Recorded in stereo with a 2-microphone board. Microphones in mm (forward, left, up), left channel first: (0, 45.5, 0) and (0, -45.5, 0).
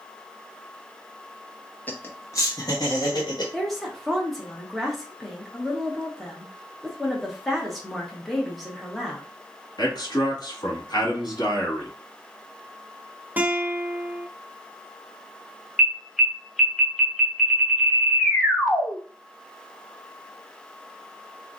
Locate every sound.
1.9 s laughter: 20° left (ahead or behind), 0.8 m; by 3.4 s 60° left (ahead or behind), 1.2 m
3.5 s a woman speaking: centre (ahead or behind), 1.0 m
9.8 s a man speaking: 55° left (ahead or behind), 1.7 m
13.4 s a guitar: 20° right (ahead or behind), 0.6 m
15.8 s an alarm: centre (ahead or behind), 0.8 m